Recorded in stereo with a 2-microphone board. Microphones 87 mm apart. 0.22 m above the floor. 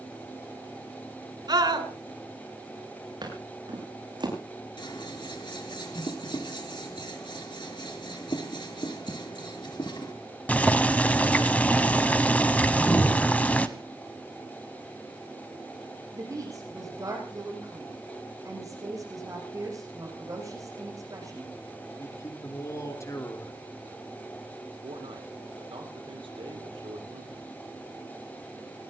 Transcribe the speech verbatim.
Ah! The beast was dark blue in color, and his face was not fierce nor ferocious in expression. We keep them all terrorized. Fortnite, not the next day.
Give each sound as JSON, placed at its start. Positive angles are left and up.
{"t": 1.5, "sound": "a scream", "side_deg": -55, "distance_m": 3.0}
{"t": 3.2, "sound": "footsteps", "side_deg": -55, "distance_m": 7.0}
{"t": 4.8, "sound": "scissors", "side_deg": 60, "distance_m": 3.0}
{"t": 10.5, "sound": "boiling", "side_deg": 15, "distance_m": 0.9}
{"t": 12.7, "sound": "a whoosh", "side_deg": 30, "distance_m": 2.5}
{"t": 16.1, "sound": "a woman speaking", "side_deg": -40, "distance_m": 9.0}
{"t": 22.0, "sound": "a man speaking", "side_deg": 35, "distance_m": 3.0}
{"t": 24.8, "sound": "a man speaking", "side_deg": -80, "distance_m": 5.0}